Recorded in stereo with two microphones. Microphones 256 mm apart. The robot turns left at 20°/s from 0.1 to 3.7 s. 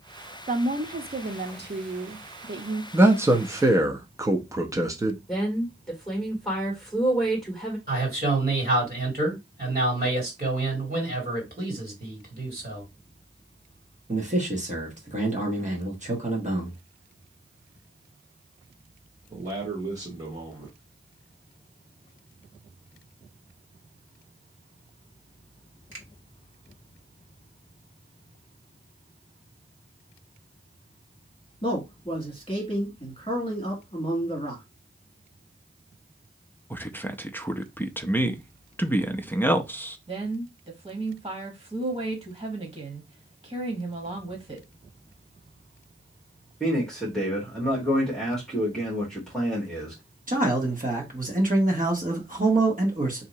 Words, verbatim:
Someone has given them to you that you... That's unfair, Cope protested. Then the flaming fire flew away to heaven. I have shown thee how to enter, and thou mayest go in whenever it pleases thee to do so. When the fish is served, the Grand Army man will choke on a bone. The latter listened a moment. Smoke was escaping and curling up among the rock. What advantage would it be to me to be anything else? Then the flaming fire flew away to heaven again, carrying him along with it. Phoenix, said David, I'm not going to ask you again what your plan is. The child, in fact, was entering the house of Homo and Ursa.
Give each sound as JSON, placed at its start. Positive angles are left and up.
{"t": 0.5, "sound": "a woman speaking", "azimuth_deg": -50, "distance_m": 0.7}
{"t": 2.9, "sound": "a man speaking", "side_deg": -10, "distance_m": 0.5}
{"t": 5.3, "sound": "a woman speaking", "side_deg": 0, "distance_m": 1.7}
{"t": 7.9, "sound": "a man speaking", "side_deg": -40, "distance_m": 2.5}
{"t": 14.1, "sound": "a man speaking", "side_deg": -30, "distance_m": 1.3}
{"t": 19.3, "sound": "a man speaking", "side_deg": -30, "distance_m": 1.3}
{"t": 25.9, "sound": "a finger snap", "side_deg": -55, "distance_m": 1.7}
{"t": 31.6, "sound": "a man speaking", "side_deg": 20, "distance_m": 1.9}
{"t": 36.7, "sound": "a man speaking", "side_deg": 10, "distance_m": 0.5}
{"t": 40.1, "sound": "a woman speaking", "side_deg": -25, "distance_m": 0.9}
{"t": 46.6, "sound": "a man speaking", "side_deg": 5, "distance_m": 1.6}
{"t": 50.3, "sound": "a man speaking", "side_deg": -35, "distance_m": 1.5}